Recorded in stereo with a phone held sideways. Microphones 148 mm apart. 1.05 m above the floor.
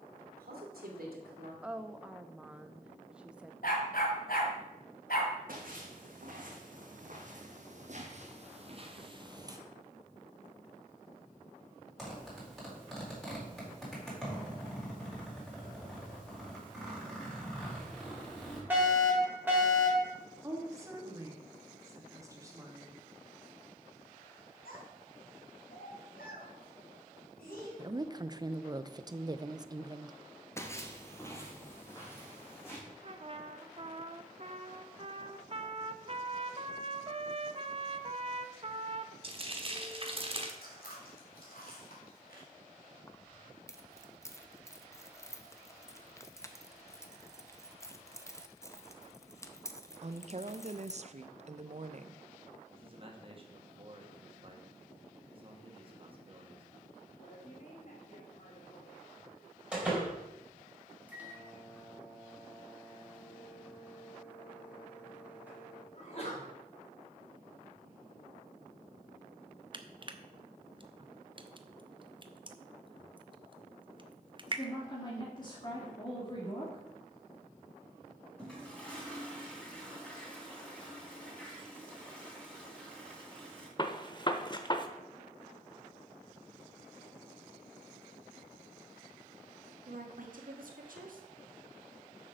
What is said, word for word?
positively to come up. Oh, Armand, she said. The only country in the world fit to live in is England. On Carondelet Street in the morning. His imagination is bored with his life. His own responsibilities. Is the mark on my neck described all over York? You are acquainted with the scriptures?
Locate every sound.
0.2 s a woman speaking: 90° right, 2.5 m
1.6 s a woman speaking: 5° right (ahead or behind), 0.7 m
3.6 s a dog barking: 75° left (ahead or behind), 2 m
5.5 s footsteps: 70° right (ahead or behind), 3 m; by 9.6 s 25° right (ahead or behind), 1.1 m
12.0 s a zipper: centre (ahead or behind), 4 m
18.7 s a fire alarm: 10° right (ahead or behind), 4 m
20.4 s a woman speaking: 20° right (ahead or behind), 2 m
24.6 s a child speaking: 85° left, 4 m
27.8 s a woman speaking: 25° right (ahead or behind), 0.5 m
30.6 s footsteps: 20° left (ahead or behind), 1.1 m; by 32.8 s 15° left (ahead or behind), 4 m
33.0 s a trumpet: 40° right (ahead or behind), 0.7 m
39.2 s frying: 40° right (ahead or behind), 1.2 m
40.6 s chewing: 75° left (ahead or behind), 2.5 m
43.1 s keys jangling: 20° left (ahead or behind), 0.7 m
50.0 s a woman speaking: 50° right (ahead or behind), 0.6 m
52.7 s a man speaking: 35° right (ahead or behind), 1.5 m
57.2 s a woman speaking: 55° left (ahead or behind), 3.5 m
59.7 s a door slam: 5° right (ahead or behind), 4.5 m
61.1 s a microwave: 10° right (ahead or behind), 2 m
65.9 s a sneeze: 45° left (ahead or behind), 3.5 m
69.7 s crushing: 35° right (ahead or behind), 0.7 m
74.5 s a woman speaking: 30° left (ahead or behind), 2 m
78.4 s a toilet flushing: 5° left (ahead or behind), 2.5 m
83.8 s a gunshot: 30° left (ahead or behind), 0.8 m
89.9 s a woman speaking: 65° right (ahead or behind), 1.7 m